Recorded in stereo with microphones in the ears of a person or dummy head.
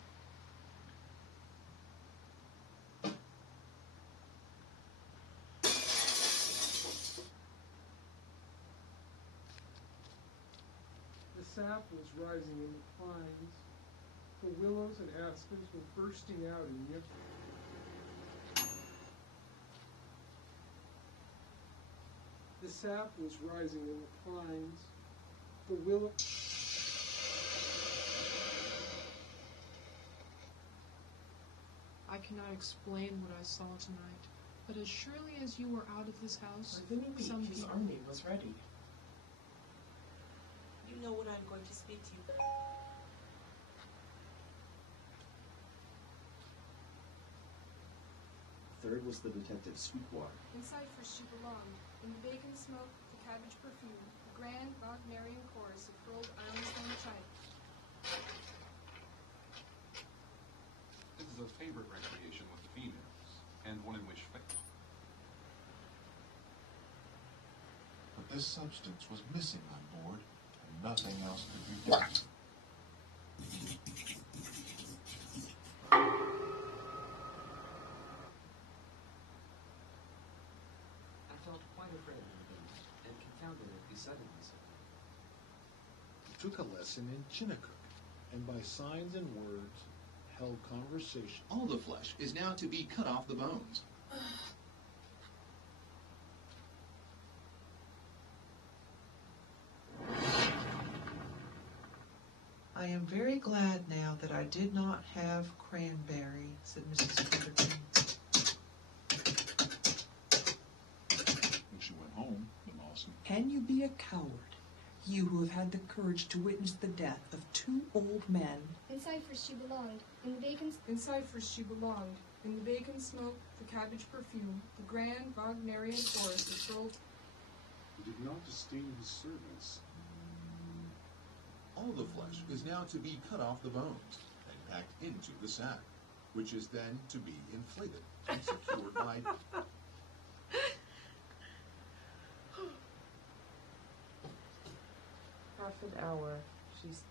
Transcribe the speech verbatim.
The sap was rising in the pines. The willows and aspens were bursting out in yips. The sap was rising in the pines. The willow. I cannot explain what I saw tonight, but as surely as you were out of this house, I think some his people... army was ready. You know what I'm going to speak to you about. Third was the detective Sweetwater. In Cypher she belonged. In the bacon smoke, the cabbage perfume, the grand Wagnerian chorus of furled ironstone china. This is a favorite recreation with the females, and one in which... But this substance was missing on board, and nothing else could be done. And confounded at besetting myself. I took a lesson in Chinook, and by signs and words held conversation. All the flesh is now to be cut off the bones. I am very glad now that I did not have cranberry, said Missus Pinkerton. Home, Can you be a coward, you who have had the courage to witness the death of two old men? In Cyphers she belonged, in the bacon... In Cyphers she belonged, in the bacon smoke, the cabbage perfume, the grand Wagnerian chorus that filled... He did not disdain his servants. All the flesh is now to be cut off the bones and packed into the sack, which is then to be inflated and secured by... Half an hour. She's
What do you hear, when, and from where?
3.0 s a snare drum: 60° left (ahead or behind), 2.5 m
5.6 s breaking glass: 65° left (ahead or behind), 2.5 m
11.3 s a woman speaking: 60° left (ahead or behind), 0.7 m
17.1 s a microwave: 60° left (ahead or behind), 1.6 m
22.6 s a woman speaking: 80° left, 3 m
26.2 s a hiss: 65° left (ahead or behind), 1.1 m
32.1 s a woman speaking: 60° left (ahead or behind), 0.9 m
36.7 s a woman speaking: 65° left (ahead or behind), 2 m
40.8 s a woman speaking: 70° left (ahead or behind), 1.5 m
42.3 s a ringtone: 40° left (ahead or behind), 1.5 m
48.7 s a man speaking: 80° left, 2 m
50.5 s a woman speaking: 70° left (ahead or behind), 1.0 m
56.2 s crumpling: 55° left (ahead or behind), 2.5 m
61.2 s a man speaking: centre (ahead or behind), 1.5 m
64.5 s a dropped coin: 65° left (ahead or behind), 2.5 m
68.2 s a man speaking: 25° right (ahead or behind), 1.3 m
71.0 s a pop: 35° left (ahead or behind), 1.8 m
73.4 s writing: 75° left (ahead or behind), 1.6 m
75.8 s knocking: 10° right (ahead or behind), 0.8 m
81.3 s a man speaking: 60° left (ahead or behind), 2.5 m
86.3 s a man speaking: 35° left (ahead or behind), 0.6 m
91.5 s a man speaking: 55° right (ahead or behind), 0.7 m
94.1 s breathing: 40° left (ahead or behind), 1.2 m
99.9 s a whoosh: 25° left (ahead or behind), 1.2 m
102.8 s a woman speaking: 70° left (ahead or behind), 1.5 m
107.0 s typing on a keyboard: 75° left (ahead or behind), 2.5 m
111.7 s a man speaking: 30° left (ahead or behind), 0.7 m
113.2 s a woman speaking: 50° left (ahead or behind), 0.9 m
118.9 s a woman speaking: 35° right (ahead or behind), 0.9 m
120.9 s a woman speaking: 65° left (ahead or behind), 2 m
125.9 s a crack: 45° left (ahead or behind), 2.5 m
128.0 s a man speaking: 85° left, 3 m
129.9 s a phone buzzing: 65° left (ahead or behind), 1.9 m
131.8 s a man speaking: 85° right, 0.5 m
138.3 s a giggle: centre (ahead or behind), 0.6 m
144.2 s a squeak: 40° left (ahead or behind), 1.6 m
145.6 s a woman speaking: 20° right (ahead or behind), 0.6 m